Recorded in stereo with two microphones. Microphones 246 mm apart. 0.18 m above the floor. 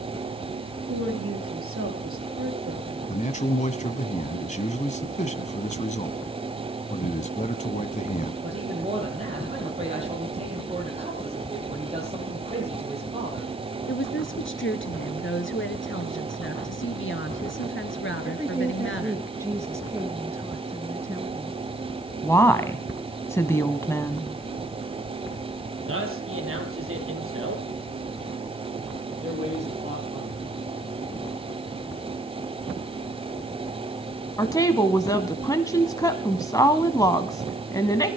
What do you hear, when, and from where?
0.9 s a woman speaking: 65° right (ahead or behind), 4 m
3.1 s a man speaking: 30° left (ahead or behind), 1.4 m
8.4 s a man speaking: 25° right (ahead or behind), 7.5 m
13.9 s a woman speaking: 50° left (ahead or behind), 2.5 m
18.2 s a woman speaking: 10° right (ahead or behind), 3 m
22.2 s a woman speaking: 10° left (ahead or behind), 1.2 m
25.9 s a man speaking: 60° right (ahead or behind), 5.5 m
29.2 s a man speaking: 25° right (ahead or behind), 9.5 m
34.4 s a woman speaking: 15° left (ahead or behind), 1.0 m